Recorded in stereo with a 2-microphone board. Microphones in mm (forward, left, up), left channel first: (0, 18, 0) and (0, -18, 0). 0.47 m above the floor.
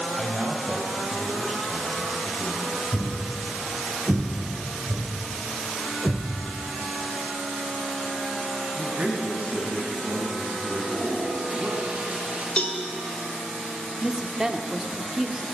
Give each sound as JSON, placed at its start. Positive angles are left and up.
{"t": 0.2, "sound": "a man speaking", "side_deg": 5, "distance_m": 2.5}
{"t": 2.9, "sound": "a thud", "side_deg": 35, "distance_m": 2.5}
{"t": 4.9, "sound": "a thud", "side_deg": -15, "distance_m": 0.8}
{"t": 8.7, "sound": "a man speaking", "side_deg": -50, "distance_m": 4.5}
{"t": 10.7, "sound": "a toilet flushing", "side_deg": -40, "distance_m": 3.0}
{"t": 12.6, "sound": "a cowbell", "side_deg": 35, "distance_m": 1.7}
{"t": 14.0, "sound": "a woman speaking", "side_deg": -15, "distance_m": 0.7}